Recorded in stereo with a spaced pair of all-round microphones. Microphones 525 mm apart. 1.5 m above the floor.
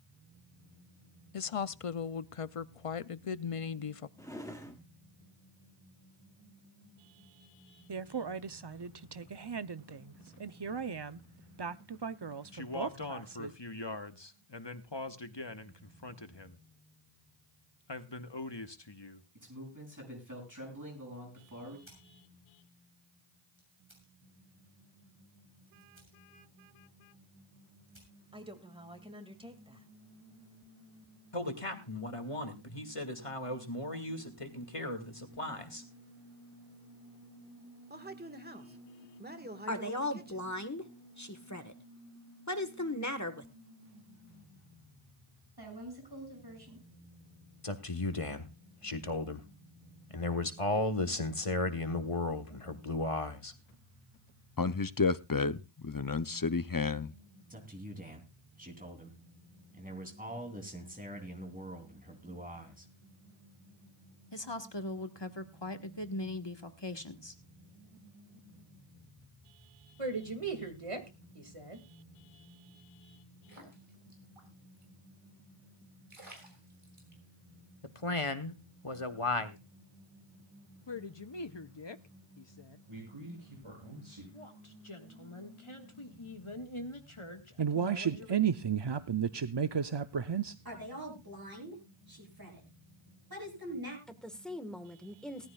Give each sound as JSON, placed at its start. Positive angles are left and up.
{"t": 1.3, "sound": "a woman speaking", "side_deg": 85, "distance_m": 0.6}
{"t": 4.2, "sound": "a drawer", "side_deg": 5, "distance_m": 1.8}
{"t": 7.9, "sound": "a woman speaking", "side_deg": -50, "distance_m": 0.7}
{"t": 12.5, "sound": "a man speaking", "side_deg": 50, "distance_m": 1.2}
{"t": 19.4, "sound": "a man speaking", "side_deg": -35, "distance_m": 7.5}
{"t": 21.9, "sound": "scissors", "side_deg": -60, "distance_m": 6.5}
{"t": 28.3, "sound": "a woman speaking", "side_deg": -10, "distance_m": 2.0}
{"t": 31.3, "sound": "a man speaking", "side_deg": 85, "distance_m": 2.0}
{"t": 37.9, "sound": "a man speaking", "side_deg": -20, "distance_m": 1.7}
{"t": 39.7, "sound": "a woman speaking", "side_deg": 30, "distance_m": 1.5}
{"t": 45.6, "sound": "a woman speaking", "side_deg": -45, "distance_m": 6.5}
{"t": 47.6, "sound": "a man speaking", "side_deg": 85, "distance_m": 1.4}
{"t": 54.6, "sound": "a man speaking", "side_deg": 40, "distance_m": 0.6}
{"t": 57.5, "sound": "a man speaking", "side_deg": -15, "distance_m": 3.0}
{"t": 64.3, "sound": "a woman speaking", "side_deg": 50, "distance_m": 1.4}
{"t": 70.0, "sound": "a woman speaking", "side_deg": -80, "distance_m": 2.0}
{"t": 73.5, "sound": "a splash", "side_deg": -70, "distance_m": 4.0}
{"t": 77.8, "sound": "a man speaking", "side_deg": 75, "distance_m": 1.3}
{"t": 80.9, "sound": "a woman speaking", "side_deg": 55, "distance_m": 0.7}
{"t": 82.9, "sound": "a man speaking", "side_deg": -65, "distance_m": 7.0}
{"t": 84.3, "sound": "a woman speaking", "side_deg": 65, "distance_m": 1.8}
{"t": 87.6, "sound": "a man speaking", "side_deg": -55, "distance_m": 0.6}
{"t": 90.7, "sound": "a woman speaking", "side_deg": -40, "distance_m": 8.0}
{"t": 94.1, "sound": "a woman speaking", "side_deg": 0, "distance_m": 1.5}